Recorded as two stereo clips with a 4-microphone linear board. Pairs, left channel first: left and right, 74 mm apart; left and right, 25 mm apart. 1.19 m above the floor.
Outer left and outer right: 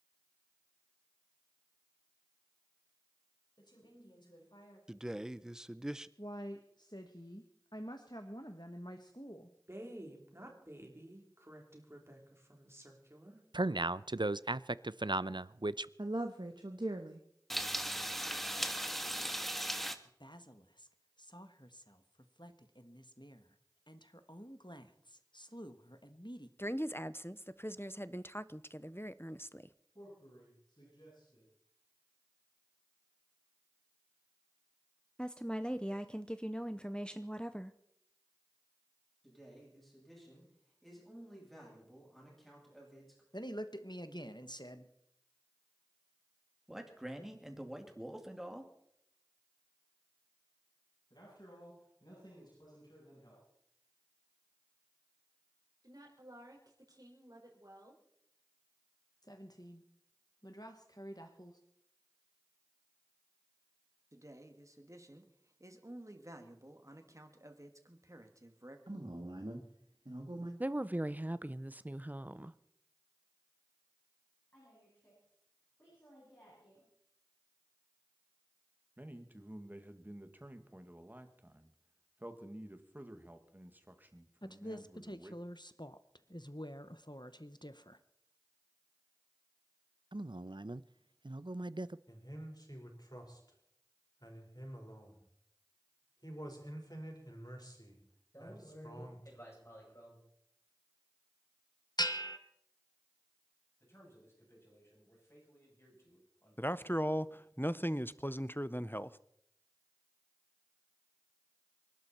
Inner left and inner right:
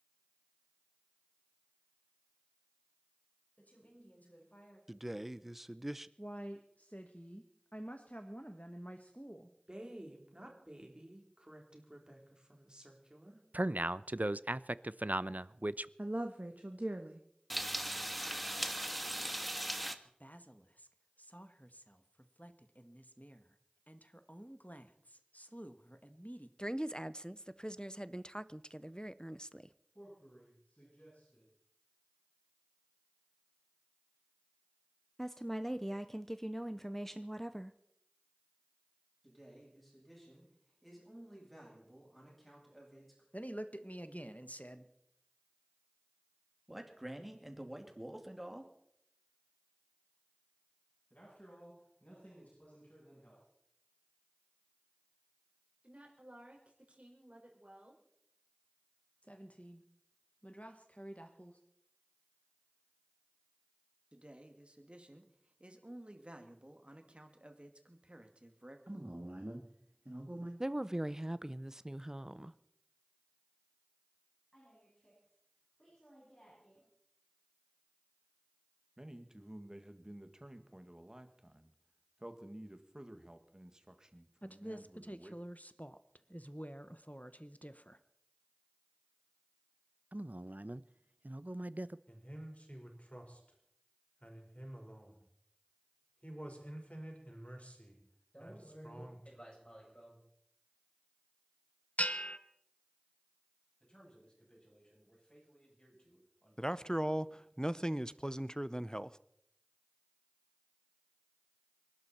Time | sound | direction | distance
3.6 | a woman speaking | 70° left (ahead or behind) | 5.5 m
4.9 | a man speaking | 5° right (ahead or behind) | 0.7 m
6.2 | a woman speaking | 65° left (ahead or behind) | 1.3 m
9.7 | a woman speaking | 35° right (ahead or behind) | 3.5 m
13.5 | a man speaking | 80° right | 0.5 m
16.0 | a woman speaking | 75° right (ahead or behind) | 1.2 m
17.5 | frying | 5° left (ahead or behind) | 1.1 m
20.1 | a woman speaking | 75° left (ahead or behind) | 1.4 m
26.6 | a woman speaking | 30° left (ahead or behind) | 0.6 m
29.9 | a man speaking | 55° left (ahead or behind) | 9.5 m
35.2 | a woman speaking | 10° left (ahead or behind) | 0.7 m
39.2 | a man speaking | centre (ahead or behind) | 9 m
43.3 | a man speaking | 70° left (ahead or behind) | 1.4 m
46.7 | a man speaking | 5° right (ahead or behind) | 2.5 m
51.1 | a man speaking | 65° left (ahead or behind) | 9.5 m
55.8 | a woman speaking | 55° right (ahead or behind) | 5.5 m
59.2 | a woman speaking | 55° left (ahead or behind) | 1.5 m
64.1 | a man speaking | 40° right (ahead or behind) | 2 m
68.9 | a man speaking | 80° right | 1.9 m
70.6 | a woman speaking | 20° right (ahead or behind) | 0.7 m
74.5 | a woman speaking | 25° left (ahead or behind) | 8 m
79.0 | a man speaking | 25° right (ahead or behind) | 1.8 m
84.4 | a woman speaking | 70° left (ahead or behind) | 0.7 m
90.1 | a man speaking | 90° right | 0.6 m
92.1 | a man speaking | 60° left (ahead or behind) | 5 m
98.3 | a man speaking | 35° left (ahead or behind) | 8 m
102.0 | a bell | 65° left (ahead or behind) | 1.1 m
103.8 | a man speaking | 35° left (ahead or behind) | 8 m
106.6 | a man speaking | 30° left (ahead or behind) | 0.6 m